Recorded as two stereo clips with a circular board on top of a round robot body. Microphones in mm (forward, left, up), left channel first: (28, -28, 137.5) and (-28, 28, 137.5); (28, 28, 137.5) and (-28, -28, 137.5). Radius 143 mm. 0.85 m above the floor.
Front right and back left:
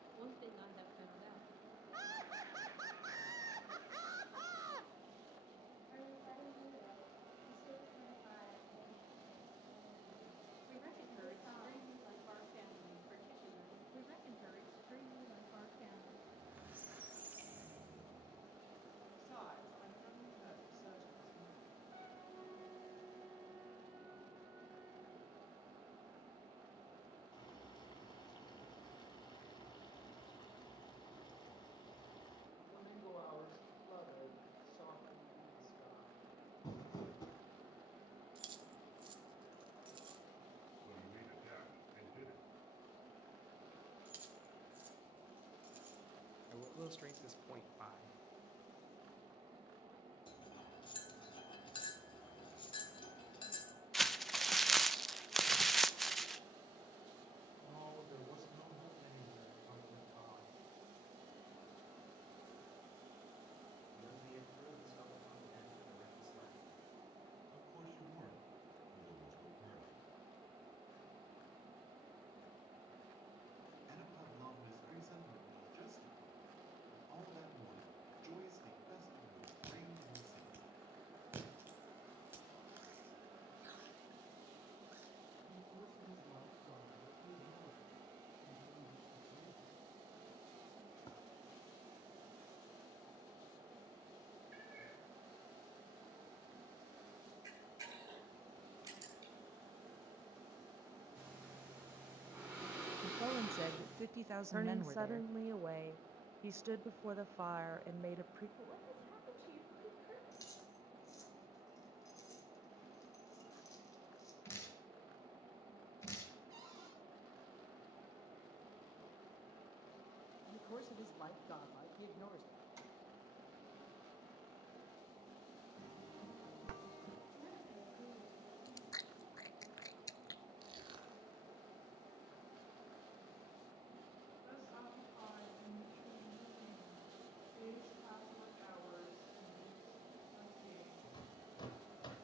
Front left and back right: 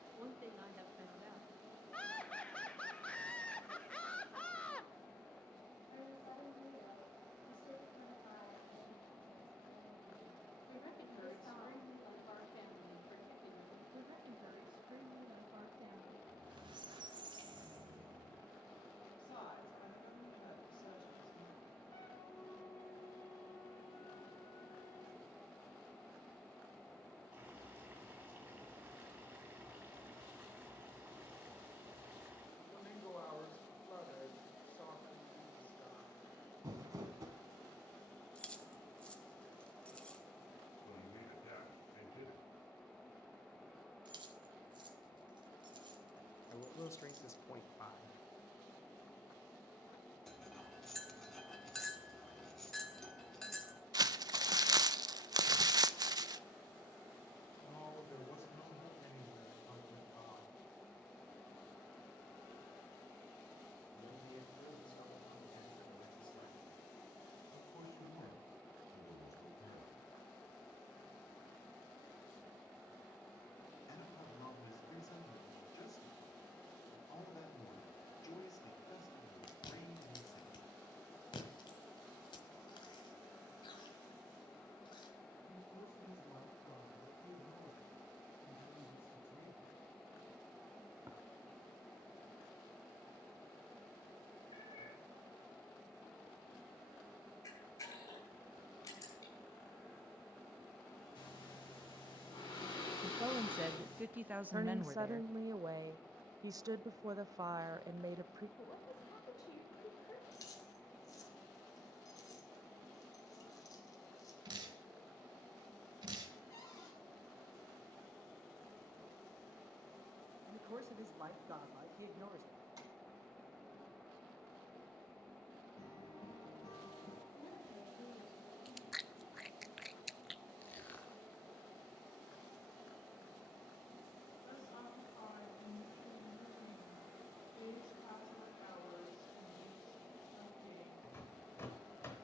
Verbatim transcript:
One thing I have found out. We reckon her extremely like our family in particular. We reckon her extremely like our family. Besides, I'm coming to the subject tonight. Flamingo hours flooded, softened the sky. So you made it down and did it. I will illustrate this point five. Oh, there was no hope anywhere other than God. Then we improved some of the end of the righteous life. Of course you weren't. You were prepared. Anna Pavlovna is thirty-seven just now. All that morning, joyously dusting and spraying and singing. His wife died a few hours ago, and he needs the change. McClellan said that fifty thousand men were there. Turning suddenly away, he stood before the fire and made a pre- What has happened to your pretty curtains? In the course of his life, godlike, he ignores them. Thus occupy in between age, cosmic hours, and use of game.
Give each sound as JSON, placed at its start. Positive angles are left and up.
{"t": 0.1, "sound": "a woman speaking", "azimuth_deg": 160, "distance_m": 1.3}
{"t": 1.9, "sound": "laughter", "azimuth_deg": 115, "distance_m": 0.7}
{"t": 5.9, "sound": "a woman speaking", "azimuth_deg": 35, "distance_m": 6.0}
{"t": 10.7, "sound": "a woman speaking", "azimuth_deg": 65, "distance_m": 3.5}
{"t": 13.9, "sound": "a woman speaking", "azimuth_deg": -145, "distance_m": 1.3}
{"t": 16.3, "sound": "a squeak", "azimuth_deg": -155, "distance_m": 1.0}
{"t": 19.2, "sound": "a woman speaking", "azimuth_deg": 40, "distance_m": 2.5}
{"t": 21.9, "sound": "a flute", "azimuth_deg": 80, "distance_m": 4.5}
{"t": 27.3, "sound": "boiling", "azimuth_deg": -65, "distance_m": 4.0}
{"t": 32.6, "sound": "a woman speaking", "azimuth_deg": -25, "distance_m": 3.0}
{"t": 36.6, "sound": "crumpling", "azimuth_deg": -85, "distance_m": 1.7}
{"t": 38.4, "sound": "keys jangling", "azimuth_deg": 120, "distance_m": 0.8}
{"t": 40.8, "sound": "a man speaking", "azimuth_deg": 75, "distance_m": 8.0}
{"t": 44.0, "sound": "keys jangling", "azimuth_deg": -160, "distance_m": 1.4}
{"t": 46.5, "sound": "a man speaking", "azimuth_deg": 60, "distance_m": 1.1}
{"t": 50.3, "sound": "cutlery clinking", "azimuth_deg": -40, "distance_m": 1.7}
{"t": 53.9, "sound": "crumpling", "azimuth_deg": -130, "distance_m": 0.7}
{"t": 57.6, "sound": "a man speaking", "azimuth_deg": 100, "distance_m": 3.5}
{"t": 64.0, "sound": "a man speaking", "azimuth_deg": 50, "distance_m": 5.5}
{"t": 67.5, "sound": "a man speaking", "azimuth_deg": 90, "distance_m": 6.5}
{"t": 73.9, "sound": "a man speaking", "azimuth_deg": 85, "distance_m": 3.0}
{"t": 79.4, "sound": "chewing", "azimuth_deg": 70, "distance_m": 1.6}
{"t": 85.5, "sound": "a man speaking", "azimuth_deg": 100, "distance_m": 5.0}
{"t": 91.1, "sound": "tapping", "azimuth_deg": -80, "distance_m": 0.5}
{"t": 94.5, "sound": "a cat meowing", "azimuth_deg": 60, "distance_m": 0.7}
{"t": 97.4, "sound": "a camera shutter", "azimuth_deg": 90, "distance_m": 6.5}
{"t": 101.2, "sound": "breathing", "azimuth_deg": 65, "distance_m": 7.5}
{"t": 103.0, "sound": "a woman speaking", "azimuth_deg": 165, "distance_m": 0.6}
{"t": 104.5, "sound": "a woman speaking", "azimuth_deg": -170, "distance_m": 0.5}
{"t": 108.6, "sound": "a woman speaking", "azimuth_deg": 75, "distance_m": 1.6}
{"t": 110.3, "sound": "keys jangling", "azimuth_deg": 0, "distance_m": 2.5}
{"t": 114.5, "sound": "dripping", "azimuth_deg": -100, "distance_m": 1.5}
{"t": 116.5, "sound": "a cupboard door", "azimuth_deg": 90, "distance_m": 4.5}
{"t": 120.5, "sound": "a man speaking", "azimuth_deg": -85, "distance_m": 1.3}
{"t": 122.8, "sound": "tapping", "azimuth_deg": -175, "distance_m": 3.0}
{"t": 125.8, "sound": "a guitar", "azimuth_deg": 70, "distance_m": 7.0}
{"t": 127.3, "sound": "a woman speaking", "azimuth_deg": 65, "distance_m": 3.5}
{"t": 128.7, "sound": "chewing", "azimuth_deg": -45, "distance_m": 0.5}
{"t": 130.6, "sound": "crushing", "azimuth_deg": 115, "distance_m": 0.6}
{"t": 134.4, "sound": "a woman speaking", "azimuth_deg": 80, "distance_m": 7.0}
{"t": 141.0, "sound": "a rattle", "azimuth_deg": -15, "distance_m": 0.8}